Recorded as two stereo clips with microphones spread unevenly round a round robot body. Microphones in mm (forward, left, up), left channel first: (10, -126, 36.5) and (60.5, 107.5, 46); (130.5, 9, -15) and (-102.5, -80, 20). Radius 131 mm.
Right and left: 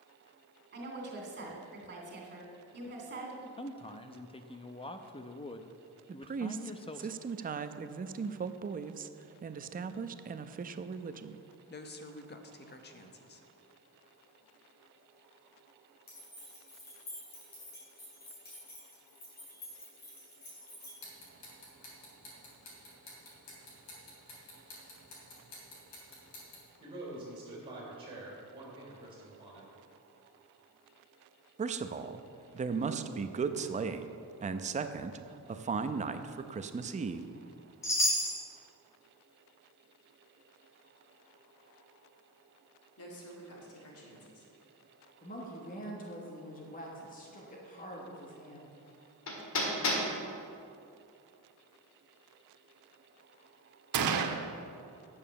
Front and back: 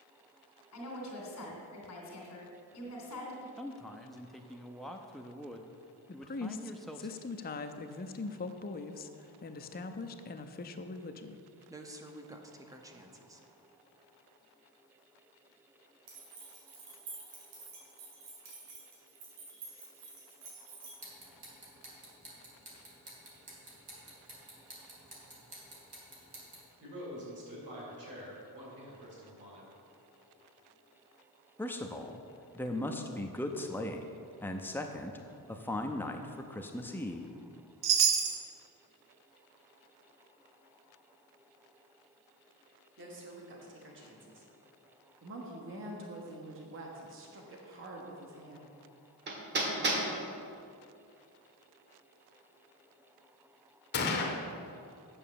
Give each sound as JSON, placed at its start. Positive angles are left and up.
{"t": 0.7, "sound": "a woman speaking", "azimuth_deg": 35, "distance_m": 2.5}
{"t": 3.6, "sound": "a man speaking", "azimuth_deg": -55, "distance_m": 0.5}
{"t": 6.1, "sound": "a woman speaking", "azimuth_deg": 35, "distance_m": 0.5}
{"t": 11.7, "sound": "a woman speaking", "azimuth_deg": -80, "distance_m": 0.9}
{"t": 16.1, "sound": "keys jangling", "azimuth_deg": -160, "distance_m": 4.0}
{"t": 21.0, "sound": "ticking", "azimuth_deg": -100, "distance_m": 3.5}
{"t": 26.8, "sound": "a man speaking", "azimuth_deg": 150, "distance_m": 3.5}
{"t": 31.6, "sound": "a man speaking", "azimuth_deg": 75, "distance_m": 0.5}
{"t": 37.8, "sound": "a chime", "azimuth_deg": 180, "distance_m": 1.0}
{"t": 43.0, "sound": "a woman speaking", "azimuth_deg": -115, "distance_m": 2.0}
{"t": 45.2, "sound": "a woman speaking", "azimuth_deg": -140, "distance_m": 1.3}
{"t": 49.3, "sound": "hammering", "azimuth_deg": -110, "distance_m": 1.9}
{"t": 53.9, "sound": "a gunshot", "azimuth_deg": 75, "distance_m": 0.9}